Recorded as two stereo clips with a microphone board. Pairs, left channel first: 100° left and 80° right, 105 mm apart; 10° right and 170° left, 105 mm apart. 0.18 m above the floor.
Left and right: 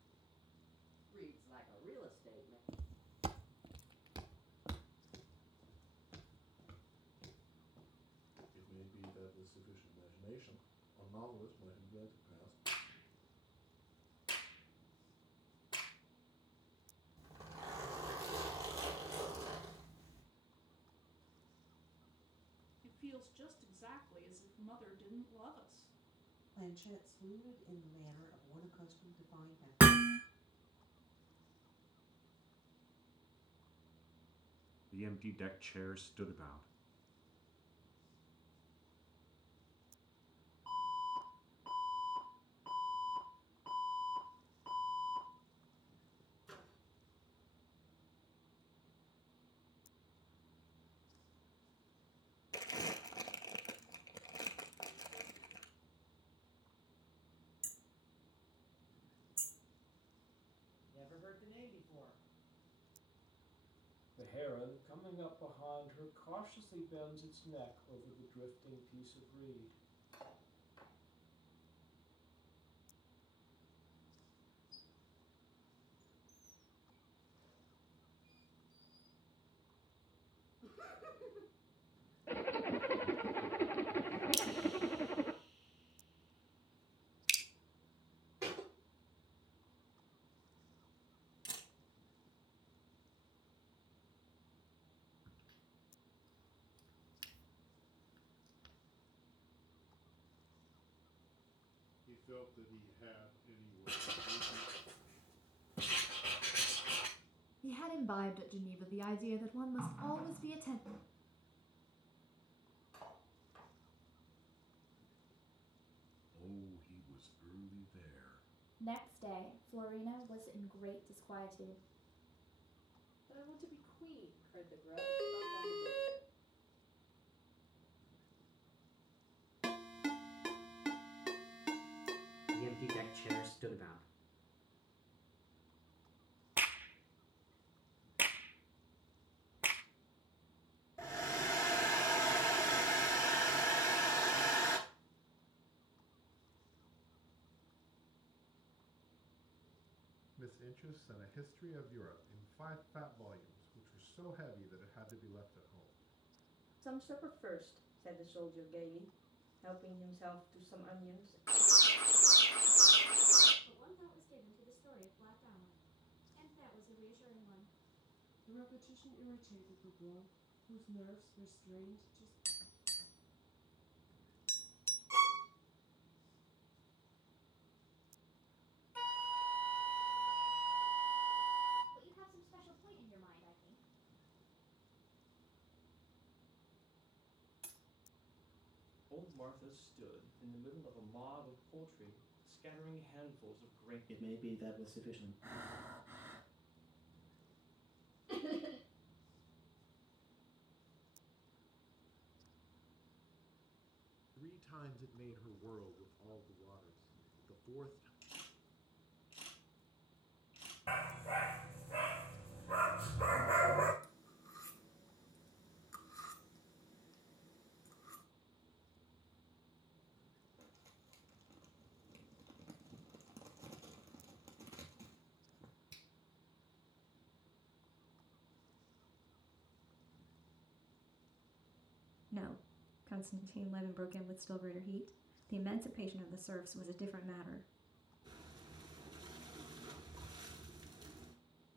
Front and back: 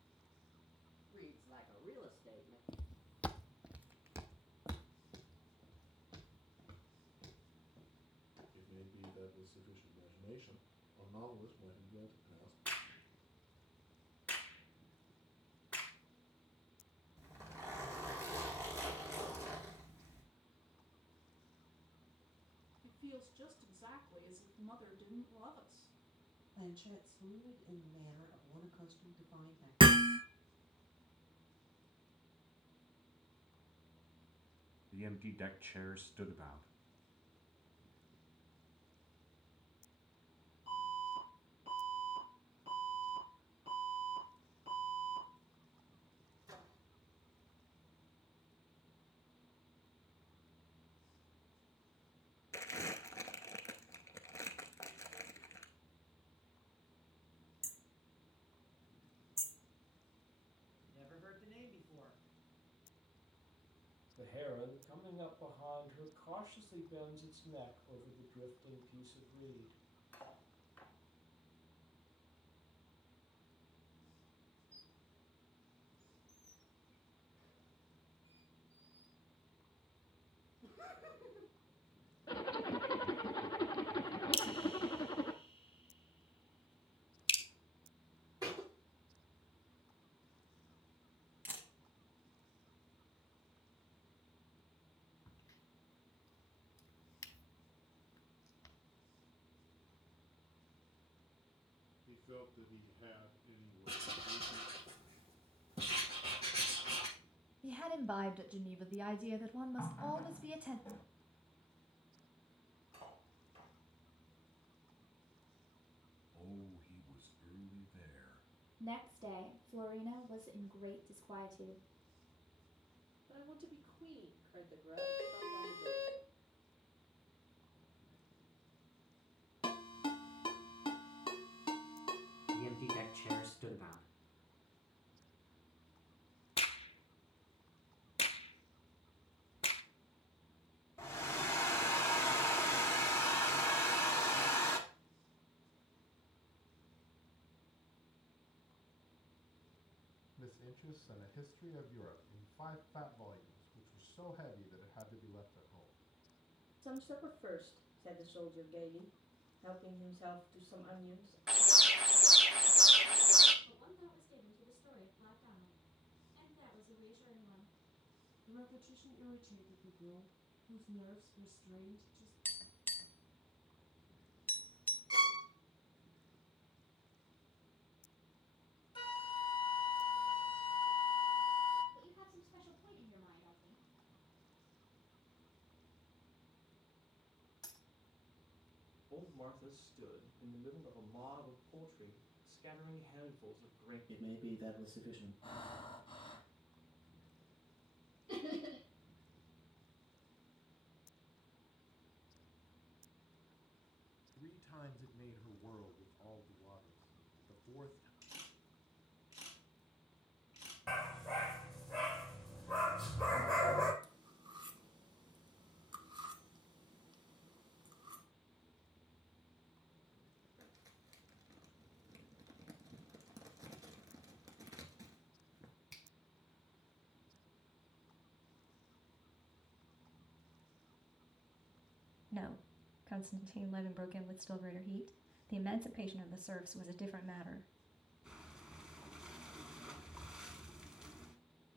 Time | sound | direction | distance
1.1 | a woman speaking | 165° right | 4 m
2.7 | footsteps | 50° right | 0.5 m
8.5 | a man speaking | 160° left | 4.5 m
12.7 | a crack | 65° left | 1.9 m
17.2 | a zipper | 135° right | 3 m
22.8 | a woman speaking | 160° right | 3.5 m
26.5 | a woman speaking | 130° left | 6.5 m
29.8 | hammering | 150° right | 1.0 m
34.9 | a man speaking | straight behind | 1.0 m
40.7 | an alarm | 175° left | 6.5 m
46.5 | a microwave | 170° right | 1.0 m
52.5 | crumpling | 45° left | 0.6 m
57.6 | hammering | 140° right | 1.2 m
60.9 | a man speaking | 80° left | 2 m
64.2 | a man speaking | 120° left | 4.5 m
70.1 | cutlery clinking | 60° left | 1.4 m
74.7 | a squeak | 130° right | 3.5 m
80.6 | laughter | 175° right | 1.7 m
82.3 | a zipper | 35° left | 0.8 m
84.3 | dripping | 10° left | 0.7 m
88.4 | a thud | 140° right | 5 m
91.5 | a camera shutter | 105° left | 1.9 m
95.3 | a crack | 65° right | 0.8 m
102.1 | a man speaking | 155° left | 2.5 m
103.9 | writing | 170° left | 6.5 m
107.6 | a woman speaking | 120° left | 1.0 m
109.8 | a running tap | straight ahead | 0.7 m
112.9 | cutlery clinking | 175° right | 2.5 m
116.3 | a man speaking | 150° right | 1.3 m
118.8 | a woman speaking | 125° left | 3.5 m
123.3 | a woman speaking | 145° left | 6.5 m
125.0 | a doorbell | 175° right | 1.7 m
129.6 | a ringtone | 10° left | 1.3 m
132.5 | a man speaking | 45° left | 1.5 m
136.6 | a crack | 5° right | 0.5 m
141.0 | a hair dryer | 50° left | 1.3 m
150.4 | a man speaking | straight ahead | 1.5 m
156.8 | a woman speaking | 160° right | 5.5 m
161.5 | an alarm | 90° left | 0.9 m
163.7 | a woman speaking | 130° left | 6.5 m
168.5 | a woman speaking | 150° left | 2 m
172.4 | tapping | 50° left | 0.6 m
175.1 | a violin | 140° right | 0.7 m
178.9 | a flute | 25° left | 1.2 m
181.9 | a woman speaking | 160° left | 3.5 m
187.6 | a dropped coin | 65° right | 1.0 m
189.1 | a man speaking | 165° right | 4 m
194.1 | a man speaking | 165° right | 2.5 m
195.4 | breathing | 15° right | 1.1 m
198.3 | laughter | 165° right | 4 m
204.4 | a man speaking | 25° left | 1.1 m
208.2 | a camera shutter | 120° left | 4 m
210.9 | a dog barking | 75° left | 2 m
214.0 | cutlery clinking | 145° left | 0.9 m
220.6 | crumpling | 135° right | 1.3 m
225.9 | a finger snap | 100° right | 1.4 m
232.3 | a woman speaking | 125° right | 1.1 m
238.2 | breathing | 110° right | 1.2 m